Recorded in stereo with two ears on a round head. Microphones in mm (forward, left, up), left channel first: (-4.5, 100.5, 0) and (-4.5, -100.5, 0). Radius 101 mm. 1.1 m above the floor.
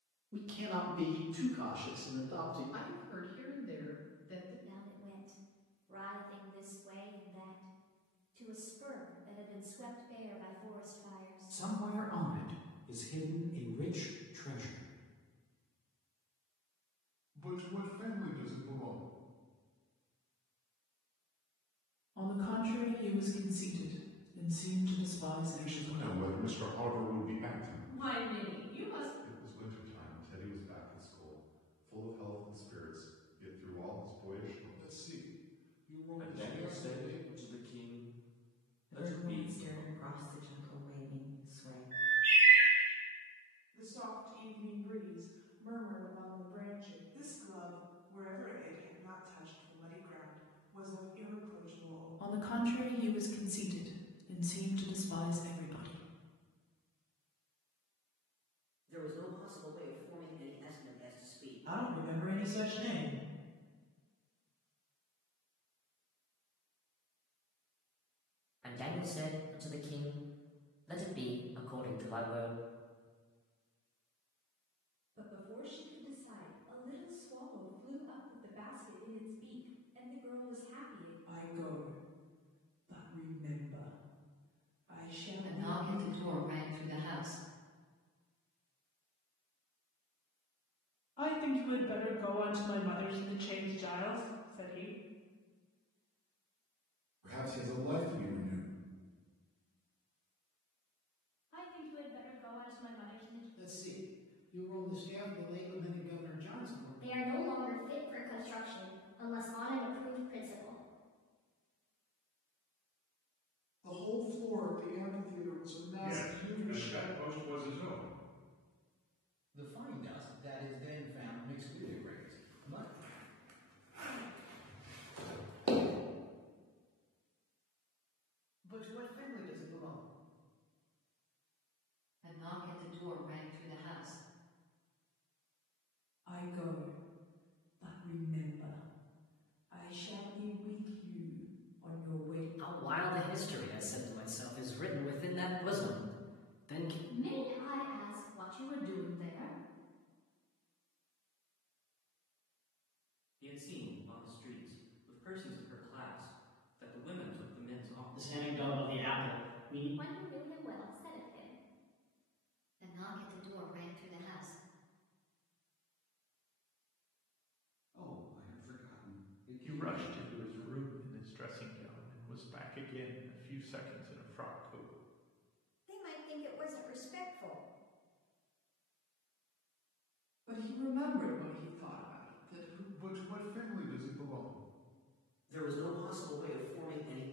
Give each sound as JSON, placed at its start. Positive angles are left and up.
{"t": 0.3, "sound": "a man speaking", "side_deg": -30, "distance_m": 0.7}
{"t": 2.7, "sound": "a woman speaking", "side_deg": 60, "distance_m": 1.5}
{"t": 4.7, "sound": "a woman speaking", "side_deg": -35, "distance_m": 1.2}
{"t": 11.5, "sound": "a woman speaking", "side_deg": 30, "distance_m": 0.8}
{"t": 17.4, "sound": "a man speaking", "side_deg": -15, "distance_m": 1.1}
{"t": 22.2, "sound": "a woman speaking", "side_deg": 50, "distance_m": 1.7}
{"t": 25.5, "sound": "a man speaking", "side_deg": -35, "distance_m": 0.8}
{"t": 27.9, "sound": "a woman speaking", "side_deg": 40, "distance_m": 1.2}
{"t": 29.2, "sound": "a man speaking", "side_deg": -45, "distance_m": 1.9}
{"t": 34.8, "sound": "a man speaking", "side_deg": 35, "distance_m": 0.7}
{"t": 36.2, "sound": "a man speaking", "side_deg": 60, "distance_m": 0.8}
{"t": 38.9, "sound": "a woman speaking", "side_deg": 55, "distance_m": 0.8}
{"t": 41.9, "sound": "a bird", "side_deg": -85, "distance_m": 1.3}
{"t": 43.7, "sound": "a woman speaking", "side_deg": -40, "distance_m": 1.3}
{"t": 47.1, "sound": "a woman speaking", "side_deg": -80, "distance_m": 1.7}
{"t": 52.2, "sound": "a woman speaking", "side_deg": 45, "distance_m": 0.6}
{"t": 58.9, "sound": "a man speaking", "side_deg": -55, "distance_m": 1.2}
{"t": 61.6, "sound": "a man speaking", "side_deg": -35, "distance_m": 0.9}
{"t": 68.6, "sound": "a man speaking", "side_deg": 0, "distance_m": 0.7}
{"t": 75.2, "sound": "a woman speaking", "side_deg": -30, "distance_m": 0.6}
{"t": 81.3, "sound": "a woman speaking", "side_deg": -50, "distance_m": 1.4}
{"t": 85.4, "sound": "a woman speaking", "side_deg": -35, "distance_m": 1.0}
{"t": 91.2, "sound": "a woman speaking", "side_deg": 20, "distance_m": 0.7}
{"t": 97.2, "sound": "a man speaking", "side_deg": -75, "distance_m": 1.4}
{"t": 101.5, "sound": "a woman speaking", "side_deg": 70, "distance_m": 1.4}
{"t": 103.6, "sound": "a man speaking", "side_deg": 60, "distance_m": 1.3}
{"t": 107.0, "sound": "a woman speaking", "side_deg": 60, "distance_m": 1.1}
{"t": 113.8, "sound": "a woman speaking", "side_deg": 70, "distance_m": 1.7}
{"t": 116.0, "sound": "a man speaking", "side_deg": -50, "distance_m": 1.0}
{"t": 119.5, "sound": "a man speaking", "side_deg": -30, "distance_m": 0.6}
{"t": 121.8, "sound": "a zipper", "side_deg": -80, "distance_m": 0.7}
{"t": 128.6, "sound": "a man speaking", "side_deg": 25, "distance_m": 1.0}
{"t": 132.2, "sound": "a woman speaking", "side_deg": -80, "distance_m": 1.2}
{"t": 136.3, "sound": "a woman speaking", "side_deg": 70, "distance_m": 1.3}
{"t": 142.6, "sound": "a man speaking", "side_deg": 40, "distance_m": 0.6}
{"t": 147.1, "sound": "a woman speaking", "side_deg": 65, "distance_m": 1.0}
{"t": 153.4, "sound": "a man speaking", "side_deg": 55, "distance_m": 1.1}
{"t": 158.1, "sound": "a man speaking", "side_deg": -40, "distance_m": 1.5}
{"t": 160.0, "sound": "a woman speaking", "side_deg": 10, "distance_m": 0.6}
{"t": 162.8, "sound": "a woman speaking", "side_deg": -40, "distance_m": 0.7}
{"t": 167.9, "sound": "a man speaking", "side_deg": 40, "distance_m": 0.9}
{"t": 169.6, "sound": "a man speaking", "side_deg": 5, "distance_m": 0.6}
{"t": 175.9, "sound": "a woman speaking", "side_deg": 55, "distance_m": 0.6}
{"t": 180.5, "sound": "a woman speaking", "side_deg": -45, "distance_m": 0.9}
{"t": 182.9, "sound": "a man speaking", "side_deg": -10, "distance_m": 0.8}
{"t": 185.5, "sound": "a man speaking", "side_deg": 70, "distance_m": 1.7}